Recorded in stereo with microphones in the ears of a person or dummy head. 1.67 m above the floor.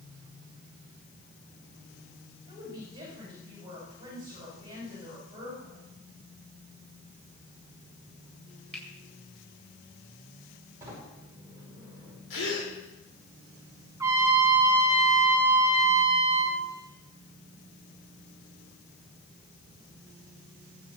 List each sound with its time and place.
2.5 s a woman speaking: 25° right (ahead or behind), 8 m
8.7 s a finger snap: 5° left (ahead or behind), 5 m
10.8 s a sliding door: 20° right (ahead or behind), 5.5 m
12.3 s a gasp: 65° left (ahead or behind), 3 m
14.0 s a trumpet: 15° right (ahead or behind), 1.9 m